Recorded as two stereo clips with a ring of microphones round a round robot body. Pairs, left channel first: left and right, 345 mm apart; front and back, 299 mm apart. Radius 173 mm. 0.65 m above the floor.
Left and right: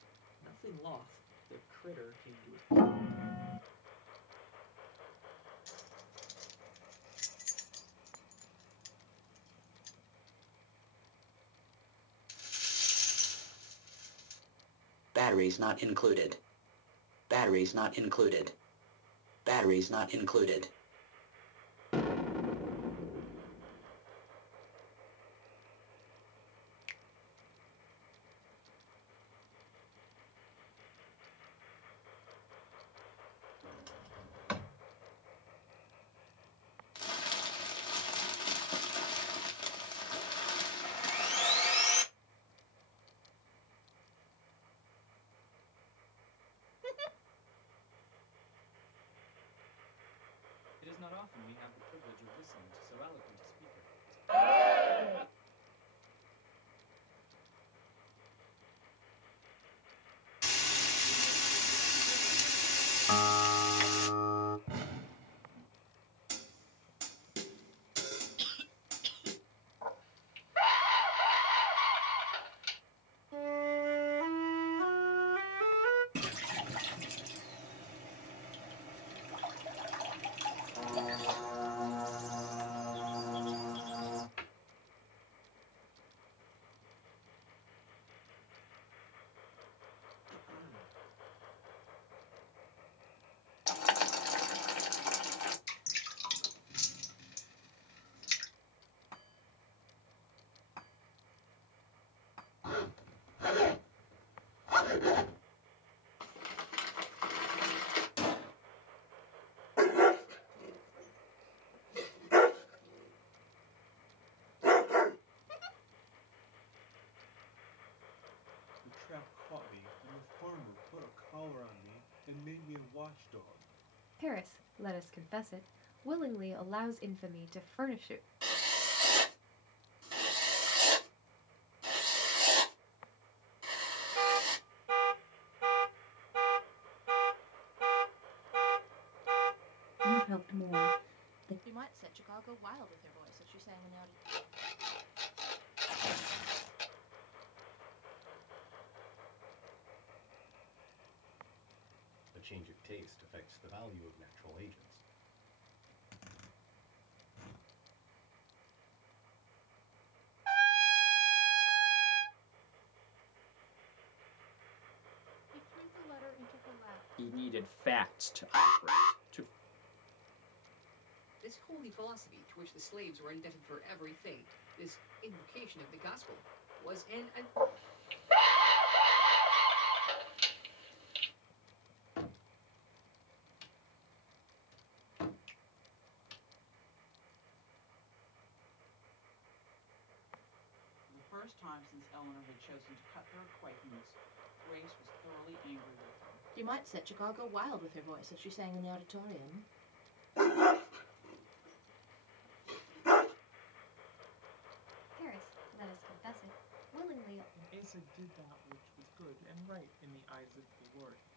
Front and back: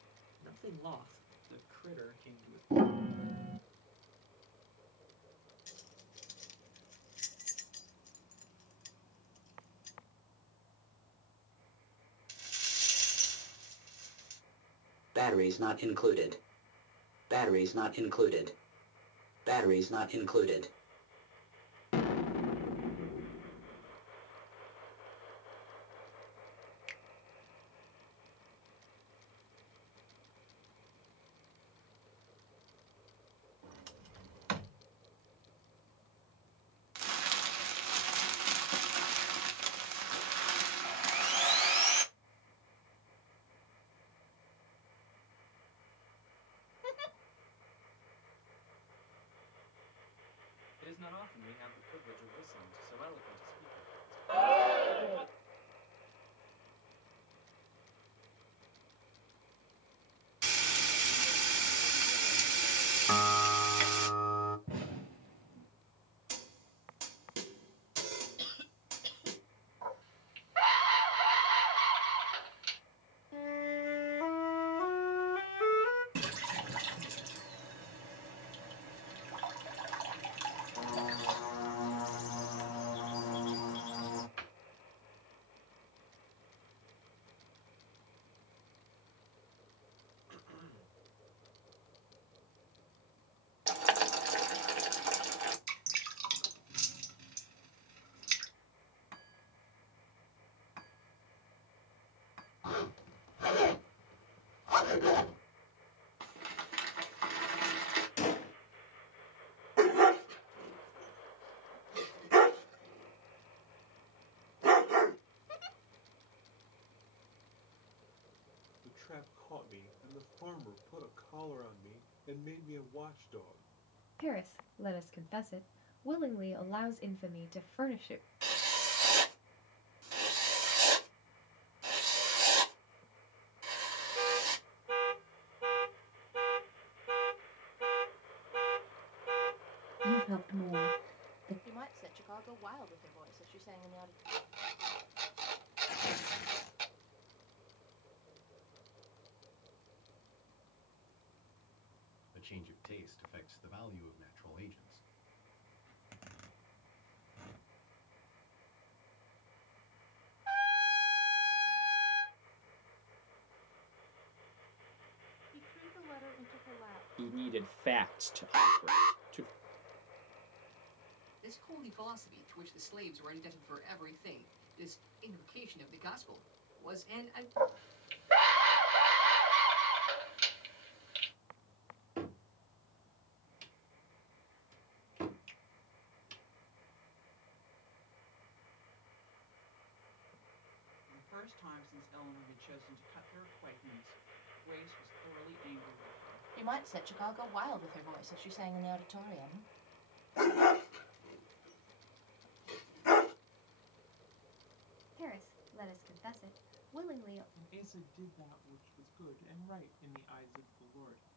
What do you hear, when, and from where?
0.4 s a man speaking: 135° left, 1.3 m; by 2.6 s 160° right, 1.4 m
2.7 s a piano: 120° left, 0.8 m
5.7 s keys jangling: 65° left, 0.7 m
12.3 s a rattle: 150° left, 2 m
15.2 s breathing: 130° right, 0.6 m
21.9 s an explosion: straight ahead, 0.7 m
26.9 s a finger snap: 90° left, 0.6 m
33.6 s a sliding door: 175° right, 0.6 m
37.0 s crumpling: 165° left, 0.6 m
40.8 s sawing: 155° left, 1.8 m
46.8 s a giggle: 20° right, 0.8 m
50.8 s a man speaking: 30° left, 1.4 m
54.3 s a shout: 125° right, 0.9 m
60.4 s frying: 155° left, 1.8 m
63.1 s a guitar: 90° left, 0.9 m
64.7 s an explosion: 115° right, 0.7 m
66.3 s a snare drum: 150° right, 0.8 m
68.4 s a cough: 105° right, 0.8 m
69.8 s a scream: 140° left, 1.9 m
73.3 s a flute: 40° right, 0.7 m
76.2 s a splash: 155° right, 1.3 m
80.8 s a bird: straight ahead, 0.7 m
84.4 s a cupboard door: 150° left, 1.9 m
90.3 s throat clearing: 175° right, 1.4 m
93.7 s boiling: 135° left, 1.4 m
95.7 s dripping: 150° left, 1.4 m
99.1 s a chime: 170° right, 2 m
102.6 s a zipper: 25° left, 1.5 m
106.2 s a rattle: 135° left, 1.7 m
108.2 s a gunshot: 30° left, 0.8 m
109.8 s a dog barking: 170° left, 1.4 m
115.5 s a giggle: 40° left, 0.7 m
118.8 s a man speaking: 65° left, 1.2 m
124.2 s a woman speaking: 5° right, 0.6 m
128.4 s writing: 165° right, 1.5 m
134.2 s an alarm: 115° right, 0.7 m
140.0 s a woman speaking: 135° left, 1.1 m
141.7 s a woman speaking: 90° right, 0.7 m
144.2 s an alarm clock: 145° left, 1.0 m
145.8 s tearing paper: 65° left, 0.5 m
152.3 s a man speaking: 10° right, 1.7 m
155.9 s a zipper: 100° left, 1.2 m
160.5 s a trumpet: 105° right, 0.7 m
165.5 s a woman speaking: 80° left, 1.2 m
167.2 s a man speaking: 120° left, 0.7 m
168.5 s an alarm: 130° left, 0.5 m
171.4 s a man speaking: 145° left, 2 m
177.6 s a scream: 155° right, 1.4 m
182.2 s a cupboard door: 115° left, 0.8 m
185.5 s a finger snap: 165° left, 1.9 m
191.1 s a woman speaking: 150° left, 1.7 m
196.6 s a woman speaking: 160° right, 1.3 m
200.4 s a dog barking: 15° left, 1.3 m
205.2 s a woman speaking: 100° left, 1.3 m
207.6 s a woman speaking: 50° right, 1.3 m